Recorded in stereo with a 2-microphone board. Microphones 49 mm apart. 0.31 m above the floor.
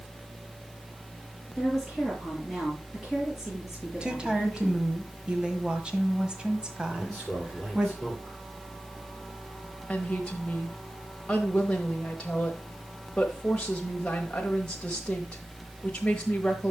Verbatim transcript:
There was care upon it now, a care that seemed to speak of Too tired to move, he lay watching the western sky. With smoke. And he to me, unwillingly I tell it, but forces me thine utterance distinct, which makes me recollect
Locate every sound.
1.5 s a woman speaking: 10° right (ahead or behind), 6 m
4.0 s a woman speaking: 20° right (ahead or behind), 1.6 m
6.9 s a man speaking: 5° left (ahead or behind), 6 m
9.9 s a woman speaking: 20° left (ahead or behind), 1.2 m